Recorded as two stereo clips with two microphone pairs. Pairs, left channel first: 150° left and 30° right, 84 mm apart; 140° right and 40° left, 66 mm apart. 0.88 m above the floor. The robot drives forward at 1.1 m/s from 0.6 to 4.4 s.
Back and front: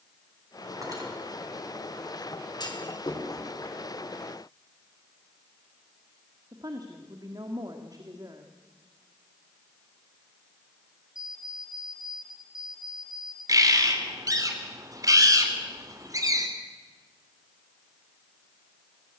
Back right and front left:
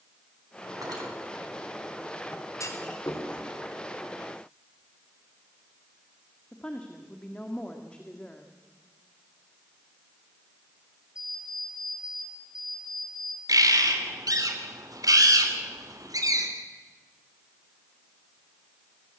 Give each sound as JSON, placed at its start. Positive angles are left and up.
{"t": 0.8, "sound": "cutlery clinking", "azimuth_deg": 20, "distance_m": 5.0}
{"t": 2.6, "sound": "a clunk", "azimuth_deg": -175, "distance_m": 3.5}
{"t": 6.5, "sound": "a woman speaking", "azimuth_deg": -65, "distance_m": 1.9}
{"t": 11.2, "sound": "an alarm clock", "azimuth_deg": -165, "distance_m": 7.0}
{"t": 13.5, "sound": "a bird", "azimuth_deg": 15, "distance_m": 3.0}